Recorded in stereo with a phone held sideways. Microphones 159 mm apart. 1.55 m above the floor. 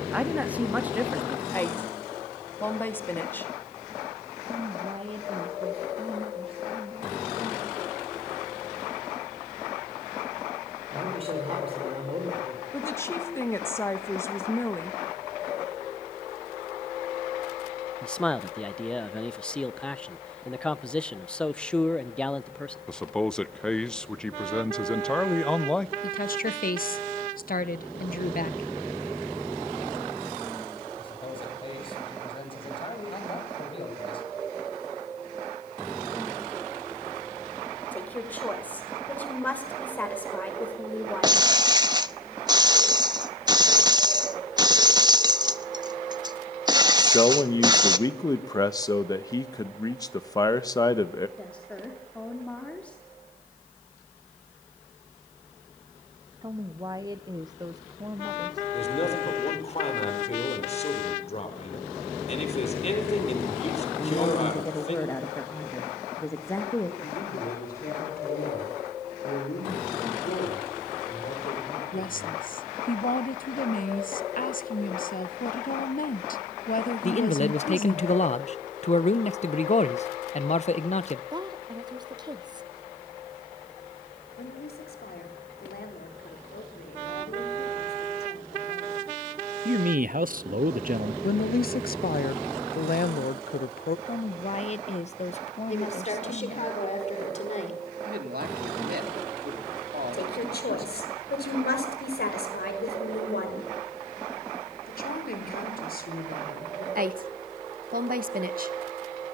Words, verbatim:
I do not see much difference. Hey, Bombay spinach. But the chief thing at Cypher's was Millie. He smiled at the idea of any facile passion in the composition of so sure and gallant a person. The supposed case which he presents is entirely unlike. He touched her face, started, and drew back. Take your choice, but you must be satisfied with only one. Selwyn used the weekly press so that he could reach the fireside of it. Does Earth own Mars? Tell me why it is those poor mothers. There's nothing but one crime I feel, and so did it drop you. And if there's anything in the use of cure, I don't get a word out of her either. It was exactly it. Restless, he wandered through the maze, asking himself what it all meant. Whether the invalid was taken to the lodge, to a room next to Grigori's and Marfa Ignatiev. That answers the kids. When the lease expired, the landlord could appropriate. Dear me, how slow the gentleman. When the lease expired, the landlord could appropriate. Tell me why it is those poor. They must start to Chicago after her tonight. I didn't like to admit. Take your choice, but you must be satisfied with only one. The charming countess who Eight. Bombay spinach.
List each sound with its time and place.
0.1 s a man speaking: 10° right (ahead or behind), 2.5 m
1.5 s a woman speaking: 10° left (ahead or behind), 2.5 m
4.5 s a woman speaking: 35° right (ahead or behind), 2 m
10.9 s a man speaking: 35° right (ahead or behind), 6.5 m
12.7 s a woman speaking: 15° left (ahead or behind), 2.0 m
18.0 s a man speaking: 5° left (ahead or behind), 0.7 m
22.9 s a man speaking: 5° left (ahead or behind), 0.8 m
26.0 s a woman speaking: 65° left (ahead or behind), 1.6 m
31.0 s a man speaking: 35° left (ahead or behind), 8.5 m
37.9 s a woman speaking: 10° left (ahead or behind), 5 m
41.2 s breaking glass: 25° right (ahead or behind), 0.9 m
47.0 s a man speaking: 25° left (ahead or behind), 1.6 m
51.4 s a woman speaking: 10° left (ahead or behind), 3.5 m
56.4 s a woman speaking: 25° right (ahead or behind), 1.1 m
58.7 s a man speaking: 40° left (ahead or behind), 6.5 m
64.0 s a woman speaking: 20° left (ahead or behind), 2.5 m
67.0 s a man speaking: 70° left (ahead or behind), 7 m
71.9 s a woman speaking: 60° left (ahead or behind), 1.0 m
77.0 s a man speaking: 45° left (ahead or behind), 0.7 m
81.3 s a woman speaking: 25° right (ahead or behind), 1.0 m
84.4 s a woman speaking: 80° left, 5 m
89.7 s a man speaking: 60° right (ahead or behind), 0.8 m
91.2 s a woman speaking: 70° left (ahead or behind), 0.6 m
94.1 s a woman speaking: 45° left (ahead or behind), 0.9 m
95.7 s a woman speaking: 45° left (ahead or behind), 5.5 m
98.0 s a man speaking: 75° right (ahead or behind), 4.5 m
100.1 s a woman speaking: 85° left, 6.5 m
104.9 s a woman speaking: 70° left (ahead or behind), 5 m
107.0 s a woman speaking: 65° right (ahead or behind), 1.5 m